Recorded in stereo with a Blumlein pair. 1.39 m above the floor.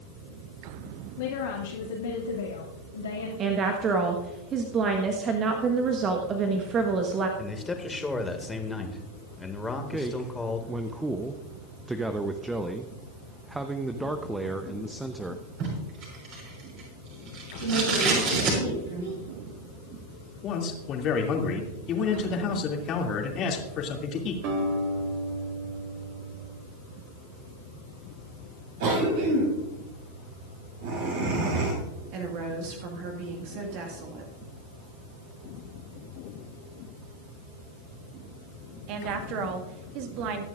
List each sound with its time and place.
1.2 s a woman speaking: 50° left, 2 m; by 3.3 s 75° left, 2.5 m
3.4 s a woman speaking: 25° right, 1.4 m
7.4 s a man speaking: 10° left, 2 m
9.9 s a man speaking: 10° right, 0.8 m
15.6 s tape being pulled: 40° right, 6 m
17.6 s a woman speaking: 65° right, 7.5 m
20.4 s a man speaking: 30° left, 2.5 m
24.4 s a guitar: 45° right, 3 m
28.8 s a cough: 55° right, 7 m
32.1 s a woman speaking: 40° right, 1.8 m
38.9 s a woman speaking: 40° right, 1.8 m